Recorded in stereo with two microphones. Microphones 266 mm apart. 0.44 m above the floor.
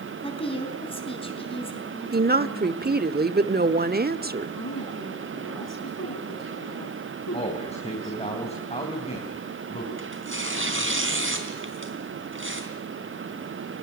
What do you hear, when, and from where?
0.2 s a woman speaking: 20° left (ahead or behind), 5 m
2.1 s a woman speaking: 35° right (ahead or behind), 1.0 m
4.6 s a woman speaking: 65° left (ahead or behind), 5 m
7.3 s a man speaking: 20° left (ahead or behind), 3 m
10.0 s tearing paper: 45° right (ahead or behind), 3.5 m